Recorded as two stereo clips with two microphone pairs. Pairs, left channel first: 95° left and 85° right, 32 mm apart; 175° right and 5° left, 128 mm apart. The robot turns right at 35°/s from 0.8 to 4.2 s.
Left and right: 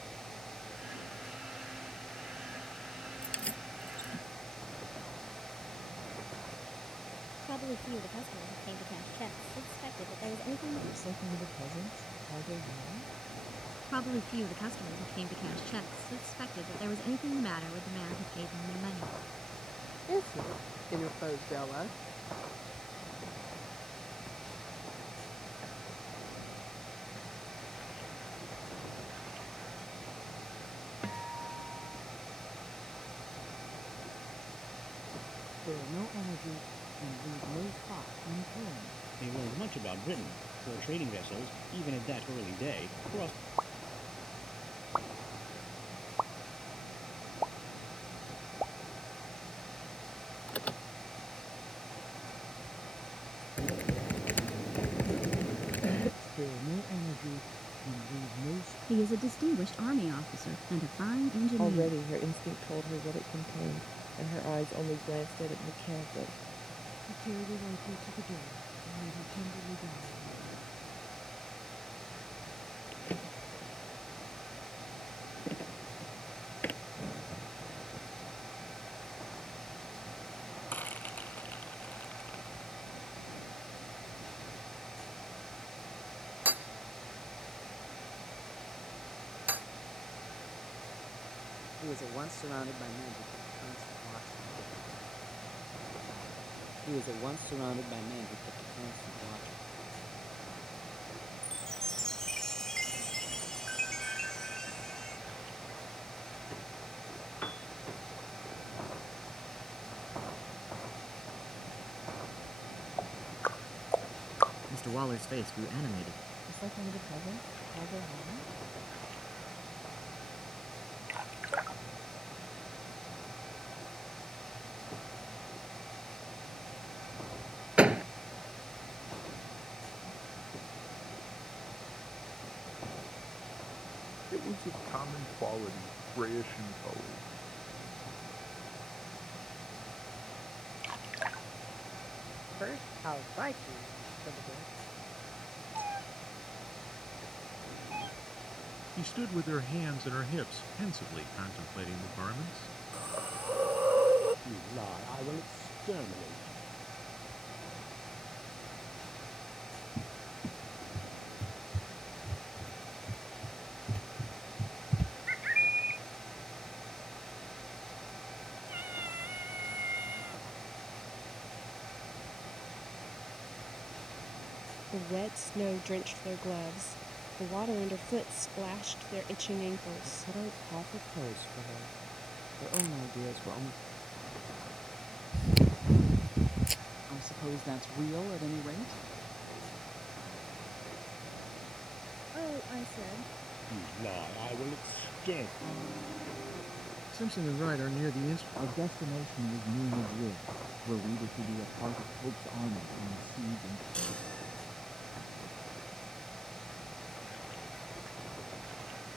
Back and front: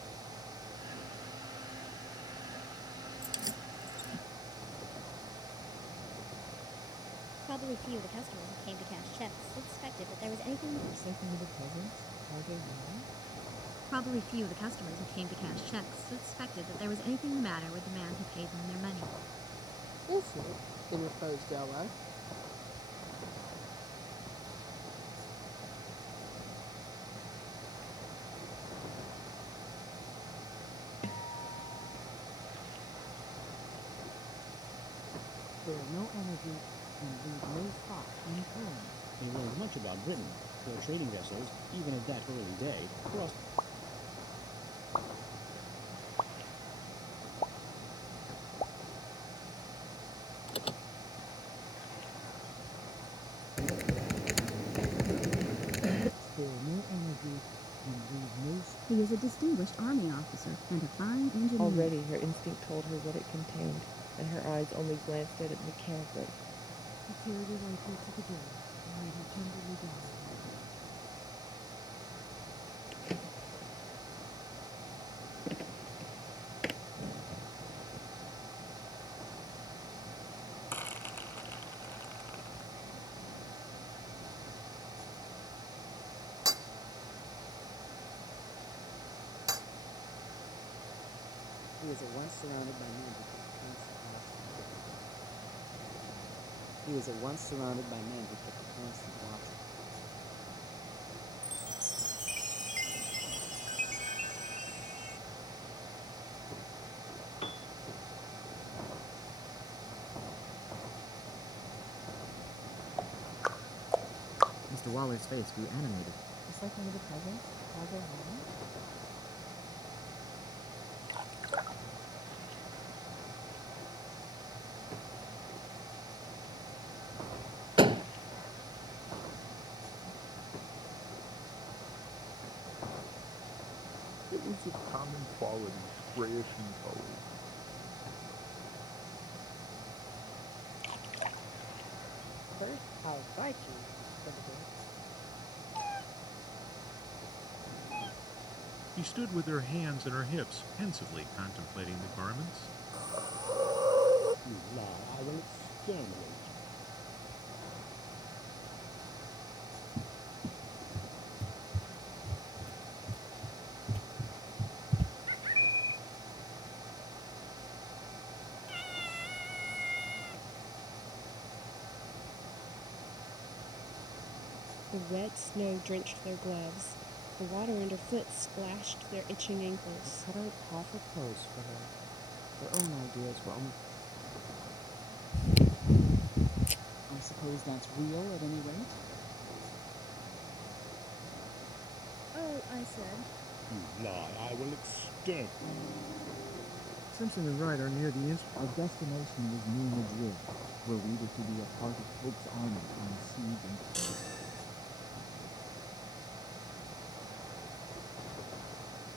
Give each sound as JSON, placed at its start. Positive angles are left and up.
{"t": 3.2, "sound": "keys jangling", "azimuth_deg": 50}
{"t": 7.5, "sound": "a woman speaking", "azimuth_deg": 90}
{"t": 10.9, "sound": "a woman speaking", "azimuth_deg": 0}
{"t": 13.9, "sound": "a woman speaking", "azimuth_deg": 80}
{"t": 20.1, "sound": "a woman speaking", "azimuth_deg": 55}
{"t": 31.0, "sound": "a guitar", "azimuth_deg": -150}
{"t": 35.5, "sound": "a woman speaking", "azimuth_deg": -105}
{"t": 39.2, "sound": "a man speaking", "azimuth_deg": 60}
{"t": 43.6, "sound": "a pop", "azimuth_deg": -140}
{"t": 50.5, "sound": "an alarm", "azimuth_deg": 140}
{"t": 53.6, "sound": "typing on a keyboard", "azimuth_deg": 95}
{"t": 56.2, "sound": "a woman speaking", "azimuth_deg": 25}
{"t": 58.9, "sound": "a woman speaking", "azimuth_deg": -175}
{"t": 61.6, "sound": "a woman speaking", "azimuth_deg": 105}
{"t": 67.1, "sound": "a woman speaking", "azimuth_deg": 160}
{"t": 72.9, "sound": "a drawer", "azimuth_deg": 95}
{"t": 76.9, "sound": "a crack", "azimuth_deg": -10}
{"t": 80.7, "sound": "a rattle", "azimuth_deg": 110}
{"t": 86.5, "sound": "hammering", "azimuth_deg": -60}
{"t": 91.8, "sound": "a man speaking", "azimuth_deg": 180}
{"t": 96.9, "sound": "a man speaking", "azimuth_deg": -65}
{"t": 101.4, "sound": "a chime", "azimuth_deg": 20}
{"t": 107.4, "sound": "a piano", "azimuth_deg": 140}
{"t": 113.0, "sound": "ticking", "azimuth_deg": 95}
{"t": 114.7, "sound": "a man speaking", "azimuth_deg": 175}
{"t": 116.5, "sound": "a woman speaking", "azimuth_deg": -105}
{"t": 121.0, "sound": "dripping", "azimuth_deg": -50}
{"t": 127.8, "sound": "a door slam", "azimuth_deg": -40}
{"t": 134.3, "sound": "a man speaking", "azimuth_deg": 55}
{"t": 140.8, "sound": "dripping", "azimuth_deg": -140}
{"t": 142.6, "sound": "a man speaking", "azimuth_deg": -140}
{"t": 145.8, "sound": "a cat meowing", "azimuth_deg": -100}
{"t": 149.0, "sound": "a man speaking", "azimuth_deg": 85}
{"t": 152.9, "sound": "a hiss", "azimuth_deg": -60}
{"t": 154.4, "sound": "a man speaking", "azimuth_deg": -165}
{"t": 160.0, "sound": "a cupboard door", "azimuth_deg": 45}
{"t": 165.3, "sound": "a bird", "azimuth_deg": -35}
{"t": 168.7, "sound": "a cat meowing", "azimuth_deg": -85}
{"t": 174.9, "sound": "a woman speaking", "azimuth_deg": 0}
{"t": 180.0, "sound": "a woman speaking", "azimuth_deg": -75}
{"t": 182.7, "sound": "a camera shutter", "azimuth_deg": -55}
{"t": 185.3, "sound": "chewing", "azimuth_deg": -160}
{"t": 187.1, "sound": "a woman speaking", "azimuth_deg": -140}
{"t": 192.3, "sound": "a woman speaking", "azimuth_deg": -70}
{"t": 193.7, "sound": "a man speaking", "azimuth_deg": 75}
{"t": 195.6, "sound": "a piano", "azimuth_deg": 160}
{"t": 197.1, "sound": "a man speaking", "azimuth_deg": 160}
{"t": 198.6, "sound": "a man speaking", "azimuth_deg": -120}
{"t": 203.9, "sound": "a chime", "azimuth_deg": 105}